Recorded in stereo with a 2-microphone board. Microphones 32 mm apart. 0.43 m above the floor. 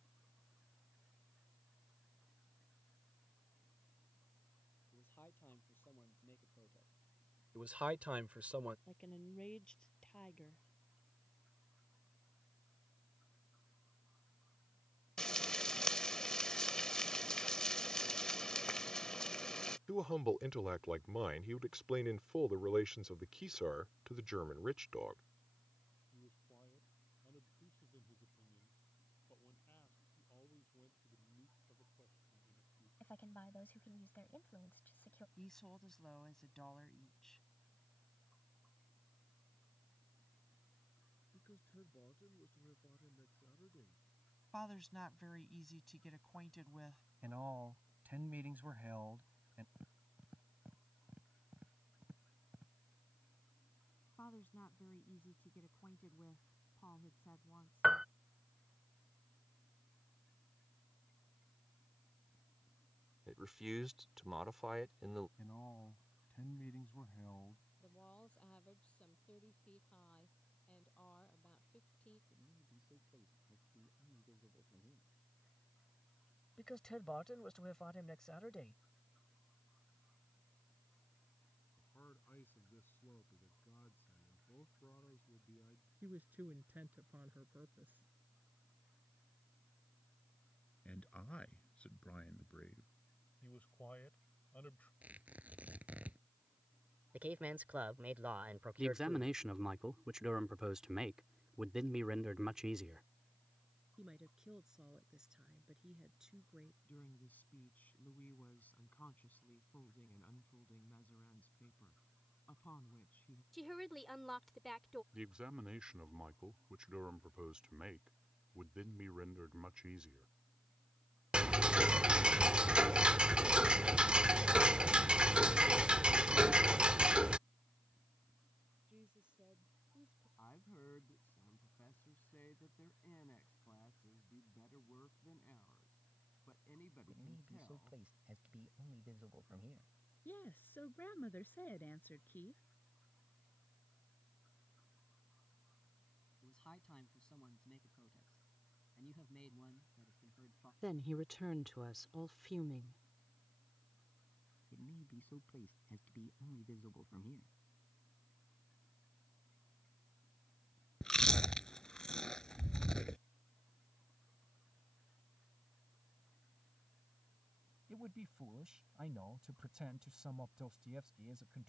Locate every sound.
4.9 s a man speaking: 85° left
7.5 s a man speaking: 45° right (ahead or behind)
8.9 s a woman speaking: 25° left (ahead or behind)
15.2 s frying: 20° left (ahead or behind)
19.9 s a man speaking: 20° right (ahead or behind)
26.1 s a man speaking: 85° left
33.0 s a woman speaking: 60° left (ahead or behind)
35.4 s a woman speaking: 10° left (ahead or behind)
41.3 s a man speaking: 70° left (ahead or behind)
44.5 s a woman speaking: 5° left (ahead or behind)
47.2 s a man speaking: 60° right (ahead or behind)
49.8 s tapping: 45° right (ahead or behind)
54.2 s a woman speaking: 65° left (ahead or behind)
57.8 s a piano: 15° right (ahead or behind)
63.3 s a man speaking: 10° right (ahead or behind)
65.4 s a man speaking: 50° left (ahead or behind)
67.8 s a woman speaking: 35° left (ahead or behind)
72.3 s a man speaking: 15° right (ahead or behind)
76.6 s a man speaking: 20° left (ahead or behind)
81.8 s a man speaking: 75° left (ahead or behind)
86.0 s a woman speaking: 60° right (ahead or behind)
90.8 s a man speaking: 35° left (ahead or behind)
93.4 s a man speaking: 50° left (ahead or behind)
95.0 s tearing paper: 45° right (ahead or behind)
97.1 s a man speaking: 50° right (ahead or behind)
98.8 s a man speaking: 20° right (ahead or behind)
104.0 s a woman speaking: 20° right (ahead or behind)
106.8 s a woman speaking: 55° left (ahead or behind)
113.5 s a woman speaking: 5° left (ahead or behind)
115.1 s a man speaking: 30° right (ahead or behind)
121.3 s ticking: 35° right (ahead or behind)
128.9 s a woman speaking: 35° right (ahead or behind)
130.4 s a woman speaking: 65° left (ahead or behind)
137.1 s a man speaking: 40° right (ahead or behind)
140.2 s a woman speaking: 70° left (ahead or behind)
146.4 s a man speaking: 25° left (ahead or behind)
150.8 s a woman speaking: centre (ahead or behind)
154.7 s a man speaking: 55° left (ahead or behind)
161.0 s chewing: 20° left (ahead or behind)
167.9 s a man speaking: 20° right (ahead or behind)